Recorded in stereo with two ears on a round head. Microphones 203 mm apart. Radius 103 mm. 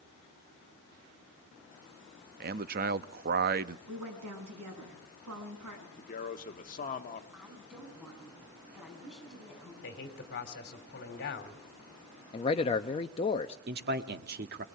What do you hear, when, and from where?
2.4 s a man speaking: 40° right (ahead or behind), 0.6 m
3.9 s a woman speaking: 80° right, 7 m
6.0 s a man speaking: 40° left (ahead or behind), 1.7 m
7.3 s a woman speaking: 5° right (ahead or behind), 8 m
9.8 s a man speaking: 50° left (ahead or behind), 3 m
12.3 s a man speaking: 25° left (ahead or behind), 0.6 m
13.7 s a man speaking: 45° right (ahead or behind), 1.3 m